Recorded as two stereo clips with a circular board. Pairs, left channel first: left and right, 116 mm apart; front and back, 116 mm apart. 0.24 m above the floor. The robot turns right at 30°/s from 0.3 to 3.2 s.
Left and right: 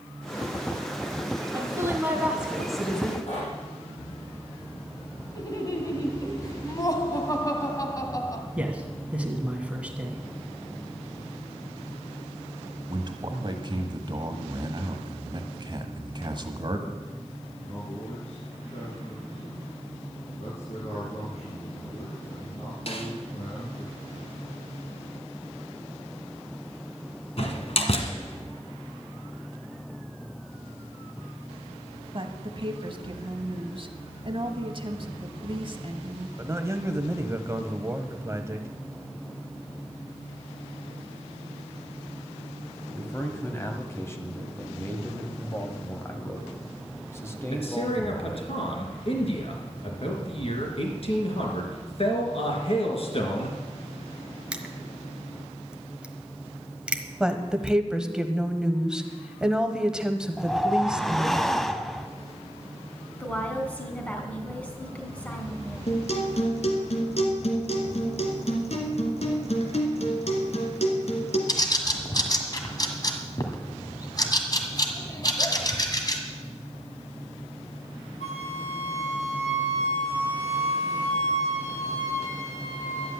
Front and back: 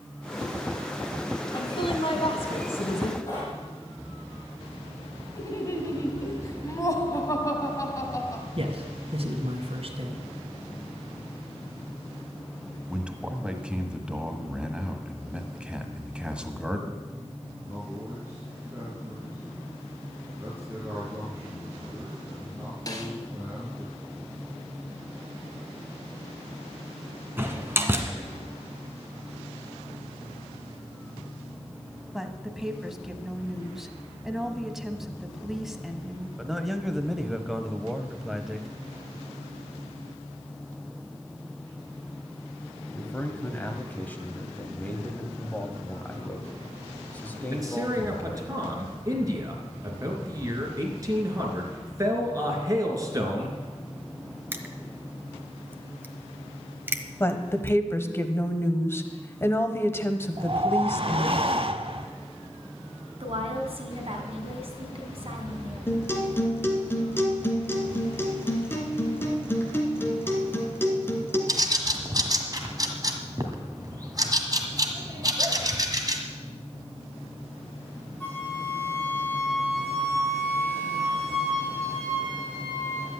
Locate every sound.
1.5 s a woman speaking: 35° right, 2.0 m; by 3.2 s 15° left, 2.0 m
3.3 s knocking: 65° left, 7 m
5.3 s laughter: 45° left, 1.8 m
8.6 s a man speaking: 165° right, 1.8 m
12.9 s a man speaking: 100° right, 1.4 m
17.6 s a man speaking: 110° left, 3.5 m
22.9 s a snare drum: 55° left, 2 m
27.4 s a door slam: 110° left, 1.7 m
32.1 s a woman speaking: 95° right, 1.3 m
36.4 s a man speaking: 95° right, 1.0 m
42.9 s a man speaking: 55° left, 1.7 m
47.5 s a man speaking: 120° left, 3 m
54.5 s crushing: 155° right, 1.1 m
57.2 s a woman speaking: 15° right, 1.1 m
60.4 s a whoosh: 175° left, 0.6 m
63.2 s a woman speaking: 165° left, 2.5 m
65.9 s a guitar: 70° left, 2 m
71.5 s a bird: 135° left, 1.5 m
78.2 s a flute: 80° left, 5.5 m